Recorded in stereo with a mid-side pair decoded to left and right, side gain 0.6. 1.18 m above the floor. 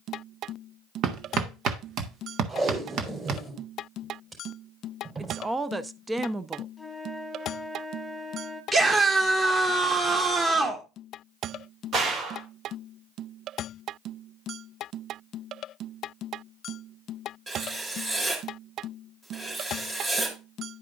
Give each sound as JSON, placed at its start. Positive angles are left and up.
{"t": 1.0, "sound": "hammering", "azimuth_deg": -60, "distance_m": 1.4}
{"t": 2.5, "sound": "tape being pulled", "azimuth_deg": -25, "distance_m": 4.0}
{"t": 5.2, "sound": "a woman speaking", "azimuth_deg": -15, "distance_m": 0.6}
{"t": 6.8, "sound": "a flute", "azimuth_deg": 5, "distance_m": 1.5}
{"t": 8.7, "sound": "a scream", "azimuth_deg": -30, "distance_m": 3.0}
{"t": 11.9, "sound": "a gunshot", "azimuth_deg": -55, "distance_m": 2.5}
{"t": 17.5, "sound": "writing", "azimuth_deg": -25, "distance_m": 3.0}